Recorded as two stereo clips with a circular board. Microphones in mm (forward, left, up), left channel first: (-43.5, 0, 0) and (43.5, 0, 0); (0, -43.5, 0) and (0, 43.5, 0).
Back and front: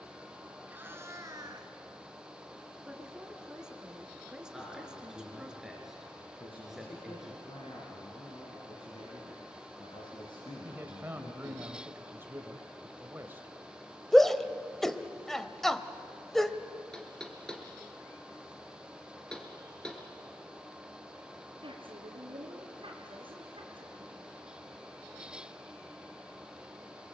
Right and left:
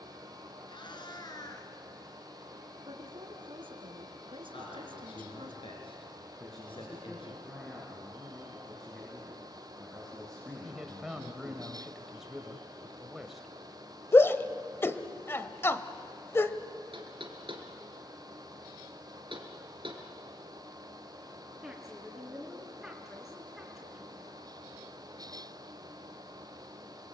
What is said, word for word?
But before the close of the week, Grace was Hi, destined to my retire. past, but she said the kids would fly out for one week to get together and us go He swimming had in the found Grinnell Tuolumne. Hecate River at the west. Fancy living a little bit fatter, isn't it, Captain?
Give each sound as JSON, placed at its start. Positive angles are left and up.
{"t": 0.7, "sound": "a cat meowing", "azimuth_deg": -70, "distance_m": 1.9}
{"t": 2.9, "sound": "a woman speaking", "azimuth_deg": 80, "distance_m": 3.0}
{"t": 4.5, "sound": "a man speaking", "azimuth_deg": -85, "distance_m": 5.0}
{"t": 6.3, "sound": "a man speaking", "azimuth_deg": -175, "distance_m": 5.0}
{"t": 10.6, "sound": "a man speaking", "azimuth_deg": 10, "distance_m": 1.6}
{"t": 14.1, "sound": "a shout", "azimuth_deg": -100, "distance_m": 0.9}
{"t": 16.9, "sound": "knocking", "azimuth_deg": 100, "distance_m": 3.0}
{"t": 21.6, "sound": "a woman speaking", "azimuth_deg": 5, "distance_m": 3.5}